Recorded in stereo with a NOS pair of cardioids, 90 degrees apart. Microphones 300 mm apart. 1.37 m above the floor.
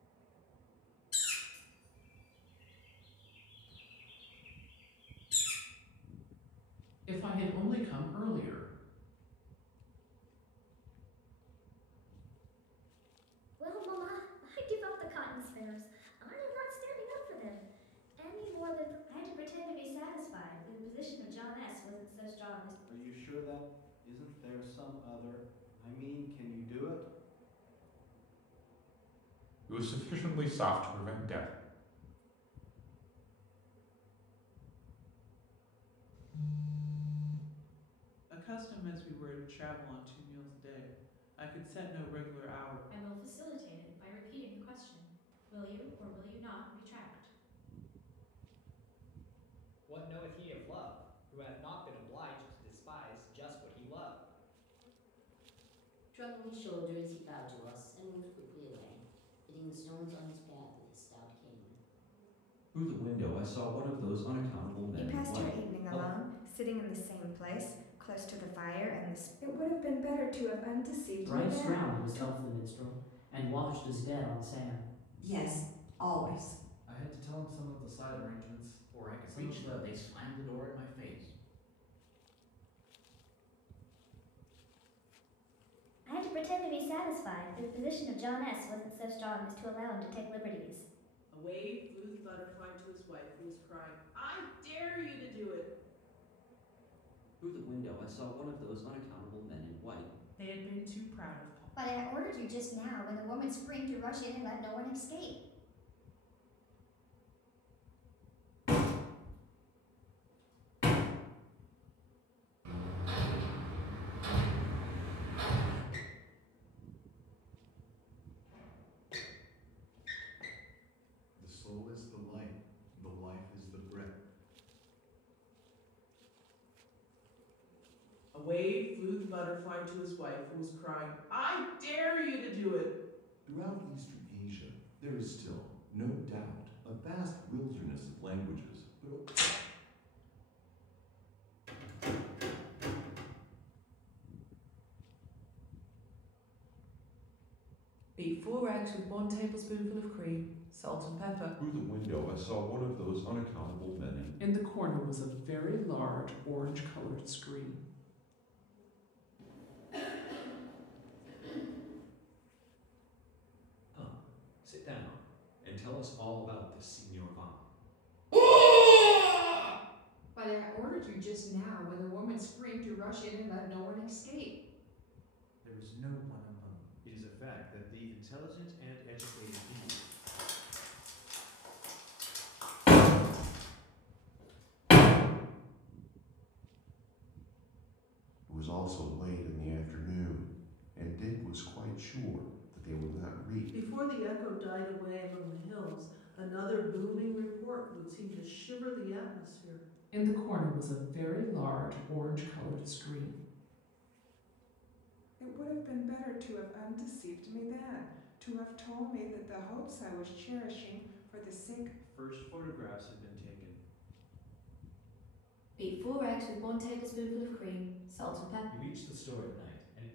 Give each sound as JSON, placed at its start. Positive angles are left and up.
{"t": 1.1, "sound": "a bird", "azimuth_deg": 50, "distance_m": 0.9}
{"t": 7.1, "sound": "a woman speaking", "azimuth_deg": 60, "distance_m": 1.1}
{"t": 13.6, "sound": "a woman speaking", "azimuth_deg": -40, "distance_m": 0.6}
{"t": 19.1, "sound": "a woman speaking", "azimuth_deg": 50, "distance_m": 1.2}
{"t": 22.9, "sound": "a man speaking", "azimuth_deg": 65, "distance_m": 0.8}
{"t": 29.7, "sound": "a man speaking", "azimuth_deg": 0, "distance_m": 0.7}
{"t": 36.1, "sound": "a phone buzzing", "azimuth_deg": 40, "distance_m": 0.6}
{"t": 38.3, "sound": "a woman speaking", "azimuth_deg": 45, "distance_m": 0.7}
{"t": 42.9, "sound": "a woman speaking", "azimuth_deg": 45, "distance_m": 1.2}
{"t": 49.9, "sound": "a man speaking", "azimuth_deg": 20, "distance_m": 0.7}
{"t": 56.1, "sound": "a woman speaking", "azimuth_deg": 40, "distance_m": 0.9}
{"t": 62.7, "sound": "a man speaking", "azimuth_deg": 65, "distance_m": 1.1}
{"t": 65.0, "sound": "a woman speaking", "azimuth_deg": 50, "distance_m": 0.6}
{"t": 69.4, "sound": "a woman speaking", "azimuth_deg": 35, "distance_m": 1.0}
{"t": 71.2, "sound": "a man speaking", "azimuth_deg": 65, "distance_m": 0.8}
{"t": 75.2, "sound": "a woman speaking", "azimuth_deg": 60, "distance_m": 1.2}
{"t": 76.9, "sound": "a man speaking", "azimuth_deg": 30, "distance_m": 1.2}
{"t": 78.9, "sound": "a man speaking", "azimuth_deg": 40, "distance_m": 1.0}
{"t": 86.1, "sound": "a woman speaking", "azimuth_deg": 5, "distance_m": 0.7}
{"t": 91.3, "sound": "a woman speaking", "azimuth_deg": 45, "distance_m": 0.7}
{"t": 97.4, "sound": "a man speaking", "azimuth_deg": 55, "distance_m": 0.9}
{"t": 100.4, "sound": "a woman speaking", "azimuth_deg": 5, "distance_m": 0.8}
{"t": 101.8, "sound": "a woman speaking", "azimuth_deg": 15, "distance_m": 0.8}
{"t": 108.7, "sound": "a door slam", "azimuth_deg": 35, "distance_m": 1.4}
{"t": 112.7, "sound": "hammering", "azimuth_deg": -65, "distance_m": 0.7}
{"t": 115.9, "sound": "a squeak", "azimuth_deg": 70, "distance_m": 1.0}
{"t": 121.4, "sound": "a man speaking", "azimuth_deg": 30, "distance_m": 0.7}
{"t": 128.3, "sound": "a woman speaking", "azimuth_deg": 30, "distance_m": 0.9}
{"t": 133.5, "sound": "a man speaking", "azimuth_deg": -65, "distance_m": 0.8}
{"t": 139.3, "sound": "tearing paper", "azimuth_deg": 60, "distance_m": 0.6}
{"t": 141.7, "sound": "a rattle", "azimuth_deg": -35, "distance_m": 0.6}
{"t": 148.2, "sound": "a woman speaking", "azimuth_deg": -10, "distance_m": 0.6}
{"t": 151.6, "sound": "a man speaking", "azimuth_deg": 5, "distance_m": 0.7}
{"t": 154.4, "sound": "a woman speaking", "azimuth_deg": 50, "distance_m": 0.6}
{"t": 159.4, "sound": "a cough", "azimuth_deg": 35, "distance_m": 1.3}
{"t": 163.9, "sound": "a man speaking", "azimuth_deg": 35, "distance_m": 1.1}
{"t": 168.3, "sound": "a scream", "azimuth_deg": -65, "distance_m": 0.8}
{"t": 170.4, "sound": "a woman speaking", "azimuth_deg": 45, "distance_m": 0.9}
{"t": 175.6, "sound": "a man speaking", "azimuth_deg": -55, "distance_m": 0.8}
{"t": 177.1, "sound": "a man speaking", "azimuth_deg": 15, "distance_m": 0.5}
{"t": 179.2, "sound": "frying", "azimuth_deg": 45, "distance_m": 1.2}
{"t": 182.9, "sound": "a door slam", "azimuth_deg": 20, "distance_m": 1.0}
{"t": 188.5, "sound": "a man speaking", "azimuth_deg": 10, "distance_m": 0.8}
{"t": 193.7, "sound": "a woman speaking", "azimuth_deg": 50, "distance_m": 1.1}
{"t": 200.1, "sound": "a woman speaking", "azimuth_deg": 35, "distance_m": 1.3}
{"t": 205.4, "sound": "a woman speaking", "azimuth_deg": 45, "distance_m": 0.7}
{"t": 212.0, "sound": "a man speaking", "azimuth_deg": 25, "distance_m": 1.0}
{"t": 215.8, "sound": "a woman speaking", "azimuth_deg": 35, "distance_m": 1.3}
{"t": 218.7, "sound": "a man speaking", "azimuth_deg": 40, "distance_m": 1.3}